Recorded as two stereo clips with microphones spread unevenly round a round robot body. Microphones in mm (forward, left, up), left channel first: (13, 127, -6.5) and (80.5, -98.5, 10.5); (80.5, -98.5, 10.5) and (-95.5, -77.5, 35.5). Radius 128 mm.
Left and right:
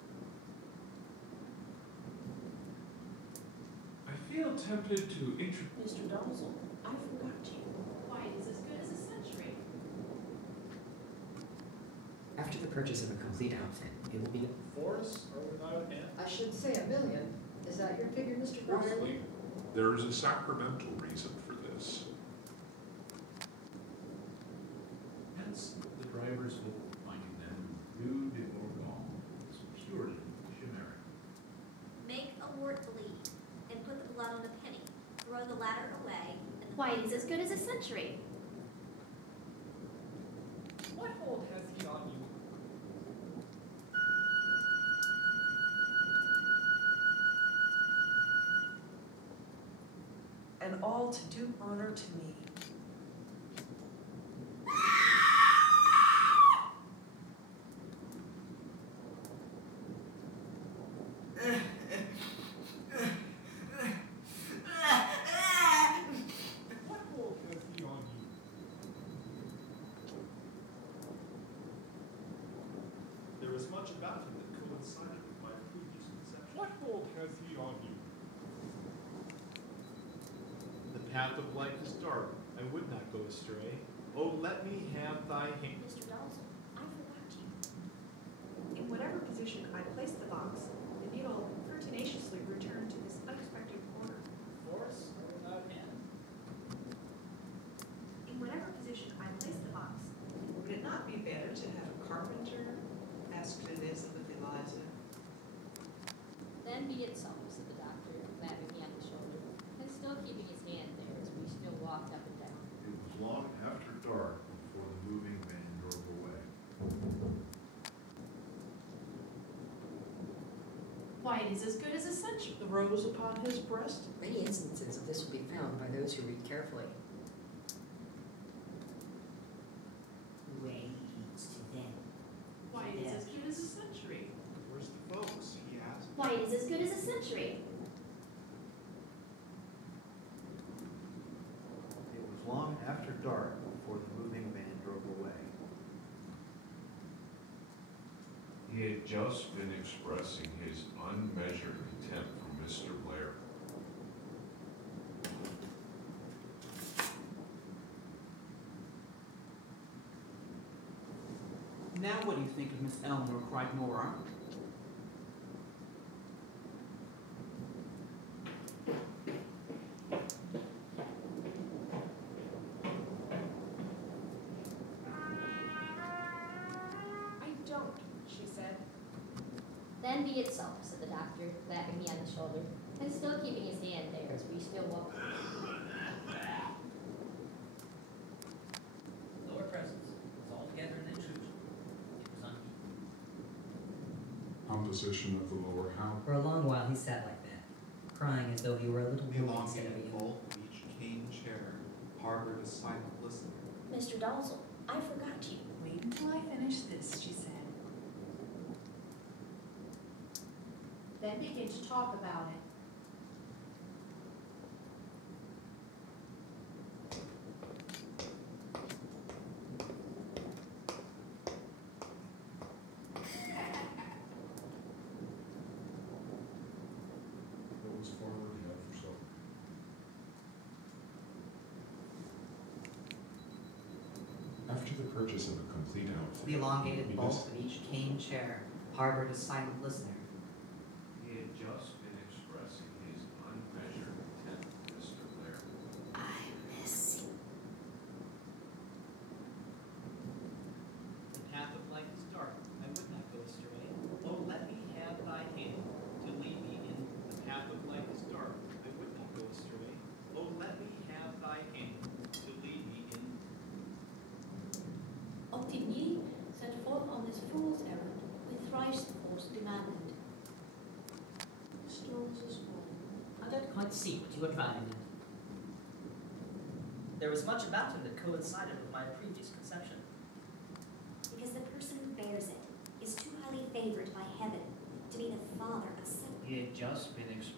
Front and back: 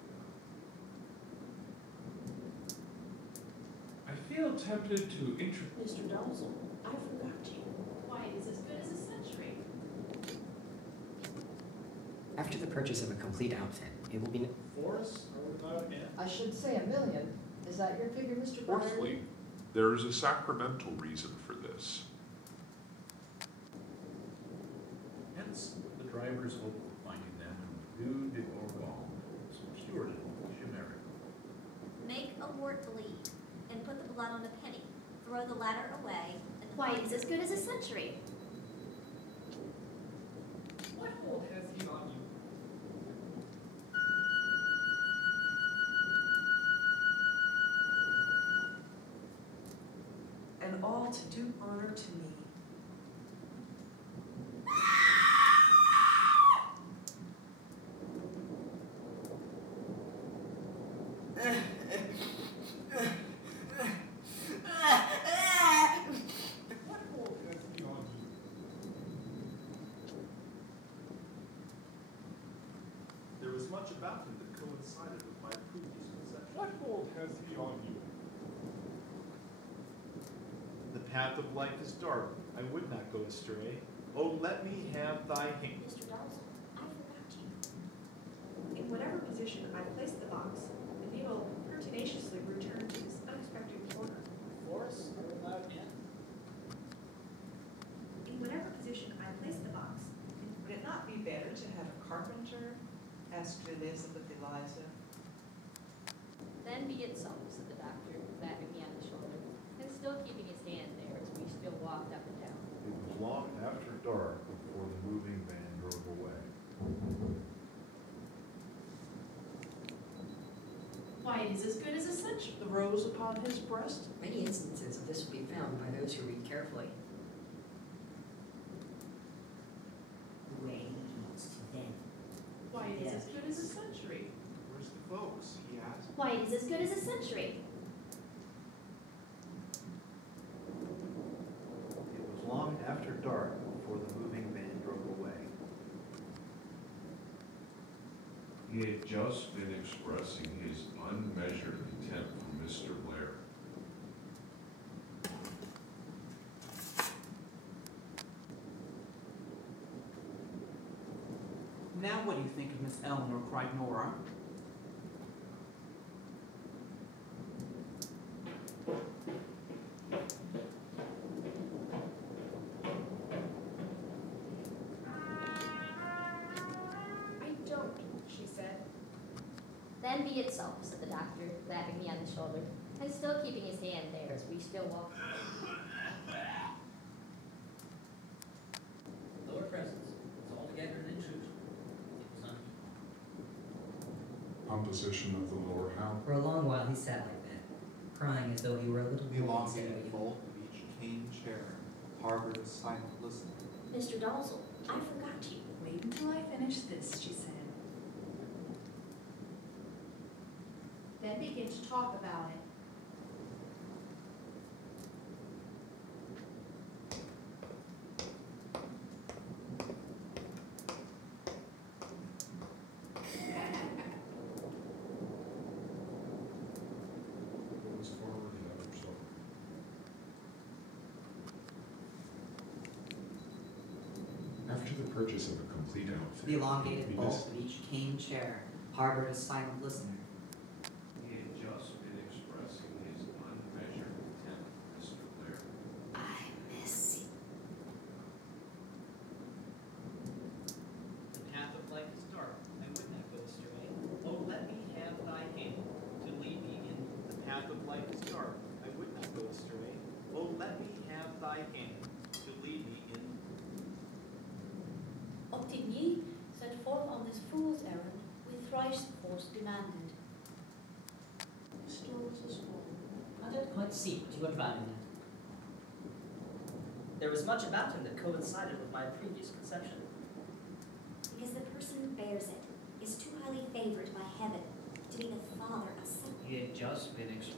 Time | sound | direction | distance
4.1 | a man speaking | 45° left | 1.8 m
5.8 | a woman speaking | 20° right | 2 m
8.1 | a woman speaking | 55° right | 1.8 m
12.4 | a man speaking | 85° right | 1.0 m
14.6 | a man speaking | 10° left | 1.4 m
16.2 | a woman speaking | 120° left | 1.6 m
18.7 | a man speaking | 90° right | 0.8 m
25.4 | a man speaking | 105° right | 1.2 m
32.0 | a woman speaking | 50° right | 1.2 m
36.8 | a woman speaking | 15° left | 0.8 m
41.0 | a man speaking | straight ahead | 2.0 m
43.9 | a flute | 25° right | 1.3 m
50.6 | a woman speaking | 20° left | 2 m
54.7 | a scream | 145° left | 1.4 m
61.4 | crying | 120° right | 1.0 m
66.8 | a man speaking | 155° left | 1.6 m
73.4 | a man speaking | 95° left | 1.0 m
76.5 | a man speaking | 30° right | 0.8 m
80.9 | a man speaking | 125° right | 0.7 m
85.8 | a woman speaking | 35° right | 1.9 m
88.8 | a woman speaking | 10° right | 1.8 m
94.5 | a man speaking | 125° right | 1.3 m
98.3 | a woman speaking | 155° right | 1.8 m
100.6 | a woman speaking | 85° left | 1.4 m
106.6 | a woman speaking | 75° left | 0.7 m
112.8 | a man speaking | 100° left | 1.6 m
116.8 | knocking | 30° right | 1.7 m
121.2 | a woman speaking | 20° left | 2 m
122.6 | a woman speaking | 15° right | 1.6 m
124.2 | a man speaking | 40° left | 1.3 m
130.5 | a man speaking | 5° left | 3 m
132.7 | a woman speaking | 140° left | 1.5 m
134.7 | a man speaking | 90° left | 1.0 m
136.2 | a woman speaking | 20° right | 0.9 m
142.1 | a man speaking | 60° left | 1.1 m
148.7 | a man speaking | 5° right | 2.5 m
155.2 | a drawer | 65° right | 0.5 m
161.9 | a woman speaking | 10° right | 0.7 m
168.4 | footsteps | 115° left | 0.7 m
175.0 | a trumpet | 15° right | 2.5 m
177.4 | a woman speaking | straight ahead | 2 m
180.0 | a woman speaking | 20° right | 0.7 m
185.1 | a cough | 15° left | 2.0 m
189.4 | a man speaking | 10° left | 2.5 m
194.7 | a man speaking | 150° left | 1.0 m
196.3 | a man speaking | 150° left | 1.5 m
199.3 | a man speaking | 95° left | 0.9 m
203.9 | a woman speaking | 20° left | 1.7 m
205.8 | a woman speaking | 25° right | 2 m
211.2 | a woman speaking | 35° left | 1.6 m
217.1 | footsteps | 160° right | 1.6 m
223.2 | laughter | 135° left | 1.6 m
227.8 | a man speaking | 150° left | 1.5 m
234.7 | a man speaking | 10° right | 2.5 m
236.4 | a man speaking | 165° right | 1.3 m
241.2 | a man speaking | 15° left | 2.5 m
246.1 | whispering | 10° left | 2.0 m
251.3 | a man speaking | 15° right | 2.5 m
257.3 | a man speaking | 110° right | 1.1 m
262.3 | cutlery clinking | 60° right | 0.5 m
265.5 | a woman speaking | 40° right | 2.0 m
271.8 | a woman speaking | 35° right | 2.5 m
273.4 | a man speaking | 115° left | 1.9 m
277.2 | a man speaking | 25° right | 2 m
281.3 | a woman speaking | 20° right | 0.9 m
286.4 | a man speaking | 20° right | 2.5 m